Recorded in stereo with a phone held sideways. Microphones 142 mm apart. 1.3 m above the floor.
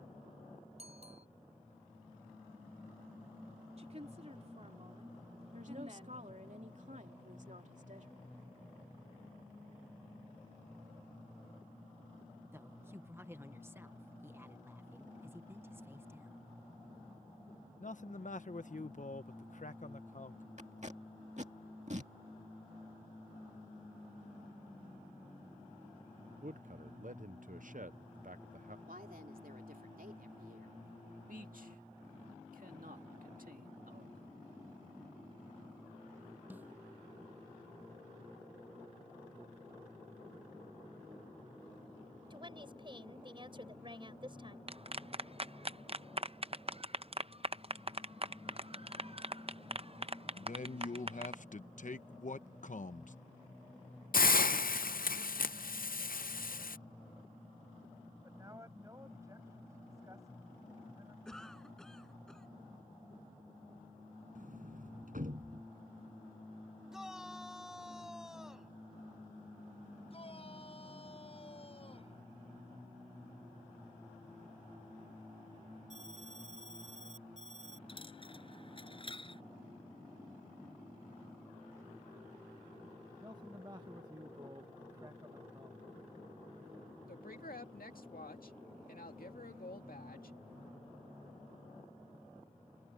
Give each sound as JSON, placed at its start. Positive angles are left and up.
{"t": 0.8, "sound": "a bicycle bell", "side_deg": -45}
{"t": 3.8, "sound": "a woman speaking", "side_deg": -45}
{"t": 5.5, "sound": "a woman speaking", "side_deg": -55}
{"t": 12.5, "sound": "a woman speaking", "side_deg": -15}
{"t": 17.8, "sound": "a man speaking", "side_deg": 60}
{"t": 20.6, "sound": "tape being pulled", "side_deg": -55}
{"t": 26.4, "sound": "a man speaking", "side_deg": -65}
{"t": 28.9, "sound": "a woman speaking", "side_deg": -75}
{"t": 31.3, "sound": "a man speaking", "side_deg": -70}
{"t": 36.5, "sound": "a snare drum", "side_deg": -10}
{"t": 42.3, "sound": "a woman speaking", "side_deg": -35}
{"t": 44.7, "sound": "a clap", "side_deg": -40}
{"t": 50.4, "sound": "a man speaking", "side_deg": 60}
{"t": 54.1, "sound": "a hiss", "side_deg": 80}
{"t": 58.2, "sound": "a woman speaking", "side_deg": -20}
{"t": 61.2, "sound": "a cough", "side_deg": 5}
{"t": 64.3, "sound": "a sliding door", "side_deg": -65}
{"t": 66.9, "sound": "a shout", "side_deg": -5}
{"t": 70.1, "sound": "a shout", "side_deg": 40}
{"t": 75.9, "sound": "an alarm", "side_deg": -55}
{"t": 77.9, "sound": "a dropped coin", "side_deg": 35}
{"t": 83.2, "sound": "a man speaking", "side_deg": -30}
{"t": 87.1, "sound": "a woman speaking", "side_deg": 80}